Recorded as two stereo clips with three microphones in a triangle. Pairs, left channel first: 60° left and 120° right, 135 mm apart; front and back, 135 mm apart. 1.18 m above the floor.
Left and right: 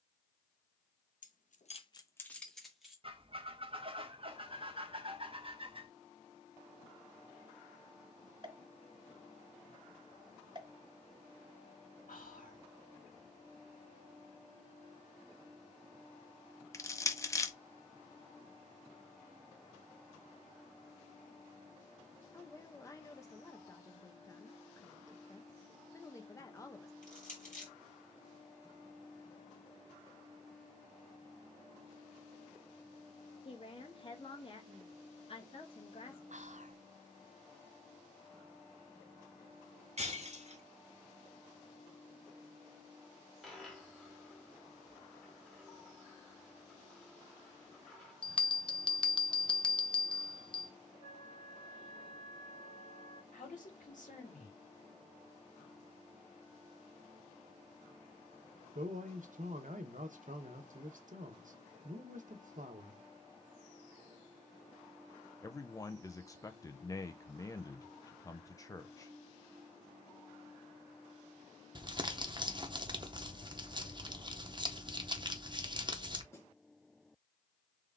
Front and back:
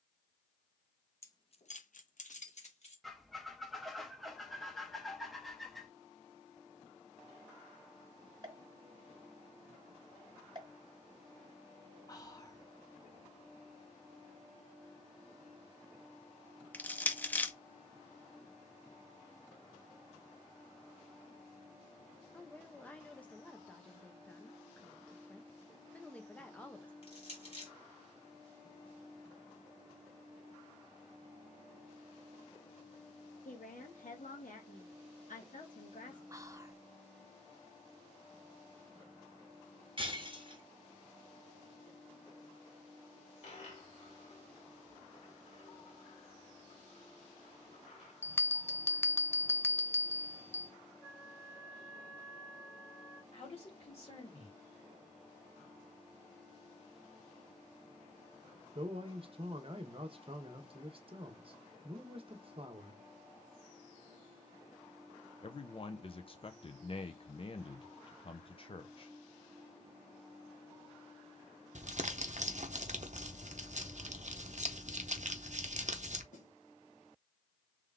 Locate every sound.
1.2 s keys jangling: 70° left, 0.6 m; by 2.9 s 35° right, 1.4 m
3.0 s a squeak: 90° right, 0.7 m
8.4 s a pop: 145° right, 1.3 m
12.1 s whispering: 65° left, 1.3 m
16.7 s crushing: 55° left, 0.5 m
22.3 s a woman speaking: 65° left, 0.6 m
27.0 s crushing: 40° left, 2.5 m
33.5 s a woman speaking: 10° left, 1.4 m
36.3 s whispering: 120° right, 0.6 m
40.0 s breaking glass: 135° right, 0.8 m
43.4 s a dropped coin: 30° right, 1.8 m
48.2 s a bell: 65° left, 0.5 m
51.0 s a flute: 70° left, 1.8 m
53.3 s a man speaking: 40° left, 2.5 m
58.8 s a man speaking: 135° right, 0.8 m
65.4 s a man speaking: 5° left, 0.5 m
71.8 s crumpling: 170° right, 0.6 m
76.3 s a snare drum: 10° right, 1.6 m